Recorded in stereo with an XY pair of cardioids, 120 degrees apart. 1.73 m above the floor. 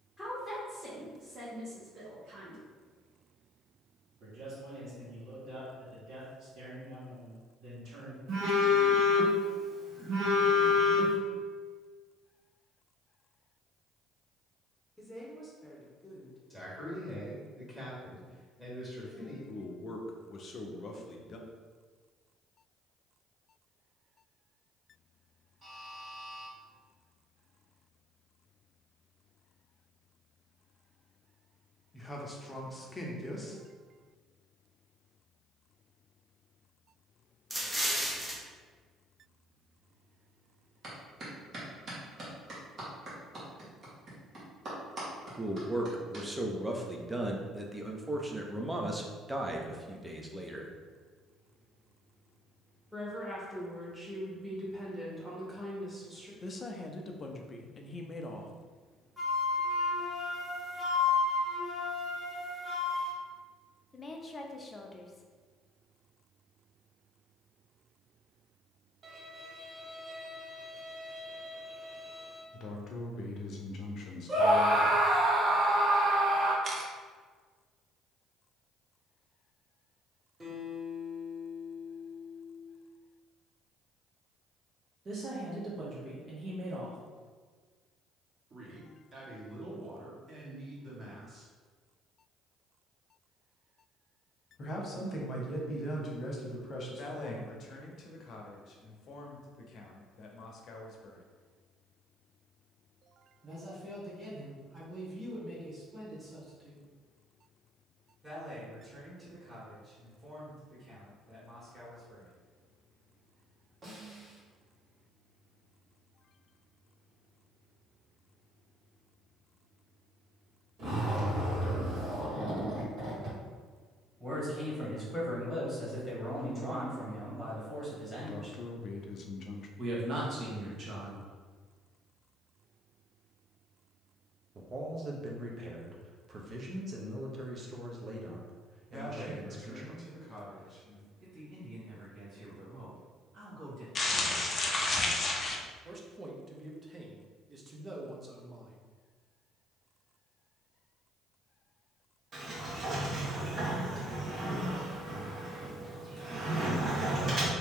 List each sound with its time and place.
0.2 s a woman speaking: 5° left, 1.0 m; by 2.6 s 75° right, 1.3 m
4.2 s a man speaking: 70° right, 1.7 m
8.3 s a phone buzzing: 60° right, 1.2 m
15.0 s a woman speaking: 5° left, 1.1 m
16.5 s a man speaking: 10° right, 1.5 m
19.5 s a man speaking: 45° left, 0.6 m
25.6 s a buzzer: 35° right, 1.7 m
31.9 s a man speaking: 15° left, 0.8 m
37.5 s an explosion: 15° right, 0.7 m
40.8 s a clap: 45° right, 1.5 m
45.4 s a man speaking: 10° right, 0.6 m
52.9 s a woman speaking: 5° right, 1.2 m
56.4 s a woman speaking: 30° left, 0.5 m
59.2 s a flute: straight ahead, 1.3 m
63.9 s a woman speaking: 25° left, 0.6 m
69.0 s a violin: 30° right, 0.6 m
72.5 s a man speaking: 55° left, 0.7 m
74.3 s a scream: 30° right, 1.2 m
76.6 s a camera shutter: 40° right, 0.7 m
80.4 s a guitar: 15° right, 1.6 m
85.0 s a woman speaking: 40° right, 0.9 m
88.5 s a man speaking: 30° right, 1.5 m
94.6 s a man speaking: 40° left, 0.9 m
97.0 s a man speaking: 55° left, 0.8 m
103.4 s a man speaking: 20° right, 1.9 m
108.2 s a man speaking: 25° right, 1.7 m
113.8 s a snare drum: 35° right, 1.6 m
120.8 s a zipper: 60° right, 1.9 m
124.2 s a man speaking: 15° right, 1.9 m
128.2 s a man speaking: 50° left, 0.5 m
129.8 s a man speaking: 45° right, 1.1 m
134.6 s a man speaking: 35° right, 0.8 m
138.9 s a man speaking: 5° left, 1.5 m
141.2 s a man speaking: 45° right, 1.9 m
143.9 s crumpling: 30° left, 0.6 m
145.8 s a man speaking: 30° right, 0.8 m
152.3 s a sliding door: 45° right, 1.3 m